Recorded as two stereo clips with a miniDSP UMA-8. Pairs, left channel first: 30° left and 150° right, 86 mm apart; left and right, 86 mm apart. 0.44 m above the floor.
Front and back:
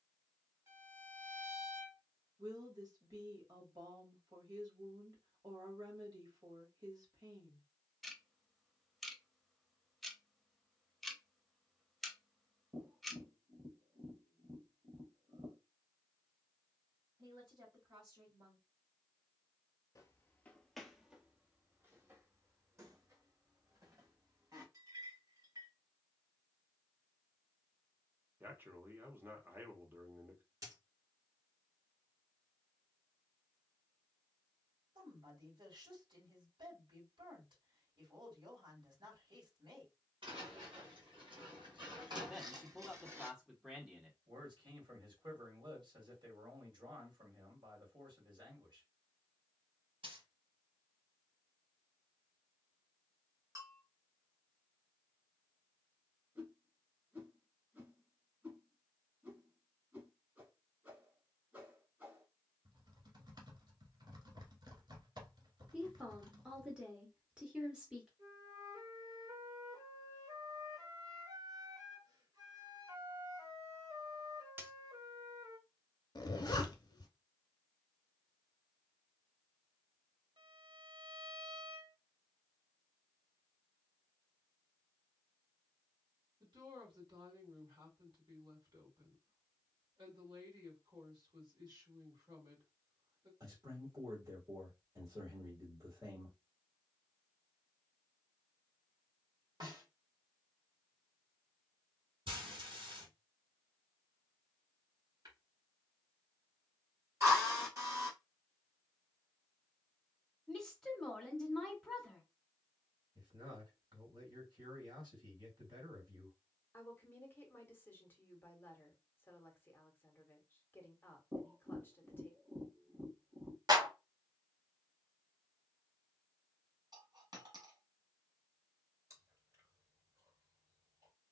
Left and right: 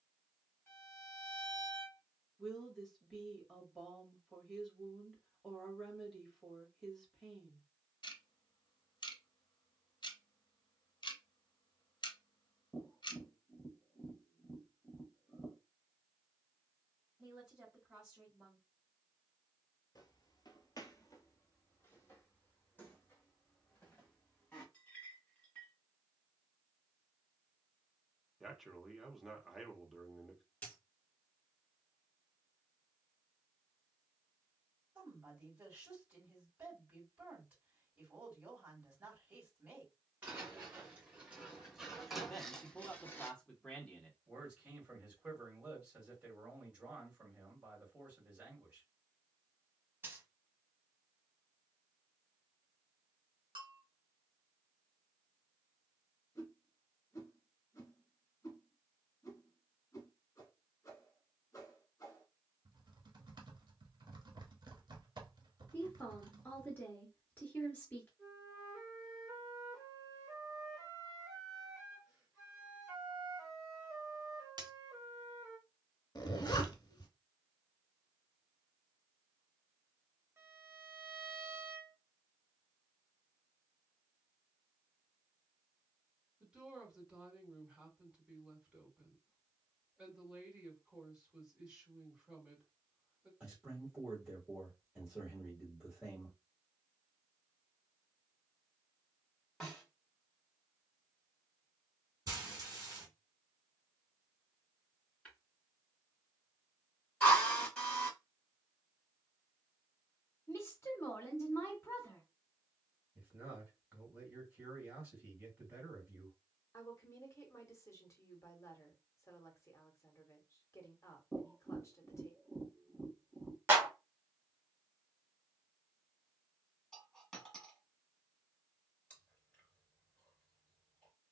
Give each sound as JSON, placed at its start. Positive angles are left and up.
{"t": 0.7, "sound": "a violin", "azimuth_deg": 155, "distance_m": 1.9}
{"t": 2.4, "sound": "a woman speaking", "azimuth_deg": 180, "distance_m": 1.6}
{"t": 8.0, "sound": "ticking", "azimuth_deg": 120, "distance_m": 0.5}
{"t": 12.7, "sound": "tapping", "azimuth_deg": 175, "distance_m": 0.8}
{"t": 17.2, "sound": "a woman speaking", "azimuth_deg": -165, "distance_m": 1.9}
{"t": 19.9, "sound": "footsteps", "azimuth_deg": 70, "distance_m": 0.6}
{"t": 24.7, "sound": "a clink", "azimuth_deg": 165, "distance_m": 2.5}
{"t": 28.4, "sound": "a man speaking", "azimuth_deg": -175, "distance_m": 0.8}
{"t": 30.6, "sound": "a dropped coin", "azimuth_deg": 165, "distance_m": 2.5}
{"t": 35.0, "sound": "a woman speaking", "azimuth_deg": -160, "distance_m": 2.5}
{"t": 40.2, "sound": "footsteps", "azimuth_deg": -155, "distance_m": 2.0}
{"t": 42.3, "sound": "a man speaking", "azimuth_deg": 140, "distance_m": 0.8}
{"t": 44.3, "sound": "a man speaking", "azimuth_deg": -160, "distance_m": 2.0}
{"t": 50.0, "sound": "a dropped coin", "azimuth_deg": -155, "distance_m": 0.7}
{"t": 53.5, "sound": "a bell", "azimuth_deg": -100, "distance_m": 0.9}
{"t": 56.4, "sound": "a whoosh", "azimuth_deg": 145, "distance_m": 1.4}
{"t": 62.6, "sound": "typing on a keyboard", "azimuth_deg": -120, "distance_m": 1.1}
{"t": 65.7, "sound": "a woman speaking", "azimuth_deg": 140, "distance_m": 1.3}
{"t": 68.2, "sound": "a flute", "azimuth_deg": -165, "distance_m": 2.0}
{"t": 74.6, "sound": "a dropped coin", "azimuth_deg": -90, "distance_m": 0.6}
{"t": 76.2, "sound": "a zipper", "azimuth_deg": 60, "distance_m": 0.7}
{"t": 80.4, "sound": "a violin", "azimuth_deg": -150, "distance_m": 0.9}
{"t": 86.4, "sound": "a woman speaking", "azimuth_deg": -165, "distance_m": 2.5}
{"t": 93.4, "sound": "a man speaking", "azimuth_deg": -165, "distance_m": 1.8}
{"t": 99.6, "sound": "a snare drum", "azimuth_deg": 175, "distance_m": 2.5}
{"t": 102.3, "sound": "frying", "azimuth_deg": -135, "distance_m": 1.2}
{"t": 105.2, "sound": "tapping", "azimuth_deg": 170, "distance_m": 2.5}
{"t": 107.2, "sound": "a drill", "azimuth_deg": 165, "distance_m": 2.5}
{"t": 110.5, "sound": "a woman speaking", "azimuth_deg": 110, "distance_m": 1.5}
{"t": 113.2, "sound": "a man speaking", "azimuth_deg": -155, "distance_m": 3.0}
{"t": 116.7, "sound": "a woman speaking", "azimuth_deg": 80, "distance_m": 1.1}
{"t": 121.3, "sound": "tapping", "azimuth_deg": -170, "distance_m": 1.3}
{"t": 123.7, "sound": "a clap", "azimuth_deg": -145, "distance_m": 1.2}
{"t": 126.9, "sound": "a dropped coin", "azimuth_deg": 170, "distance_m": 1.1}
{"t": 129.1, "sound": "chewing", "azimuth_deg": 165, "distance_m": 3.0}